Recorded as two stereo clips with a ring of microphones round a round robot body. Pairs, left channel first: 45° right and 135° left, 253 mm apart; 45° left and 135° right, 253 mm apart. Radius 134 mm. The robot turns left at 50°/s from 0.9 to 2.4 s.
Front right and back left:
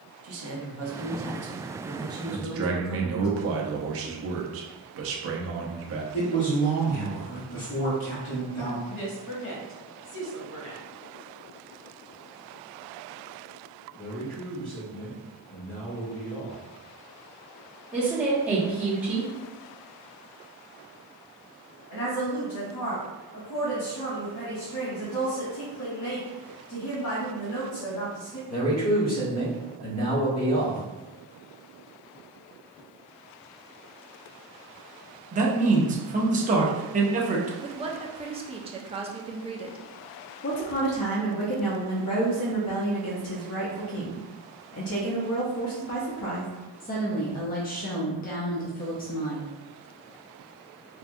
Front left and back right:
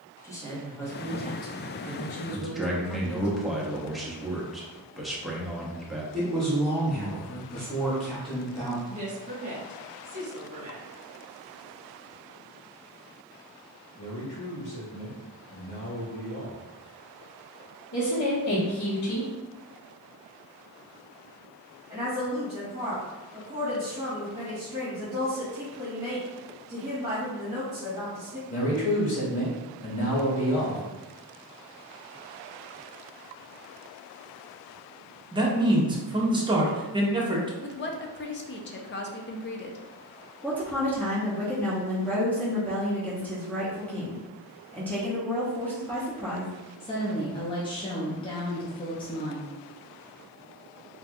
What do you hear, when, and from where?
0.2 s a man speaking: 125° left, 1.1 m; by 3.3 s 50° left, 1.1 m
2.3 s a man speaking: 140° left, 0.8 m; by 6.0 s 135° left, 0.8 m
6.1 s a man speaking: 45° right, 1.0 m
8.9 s a woman speaking: 80° right, 1.1 m
14.0 s a man speaking: 25° left, 1.1 m
17.9 s a woman speaking: 50° left, 1.2 m
21.9 s a woman speaking: 60° right, 1.6 m
28.5 s a man speaking: 10° left, 1.8 m
35.3 s a man speaking: 165° left, 0.8 m
37.6 s a woman speaking: 75° left, 0.6 m
40.4 s a woman speaking: 40° right, 0.9 m
46.8 s a woman speaking: 15° right, 0.7 m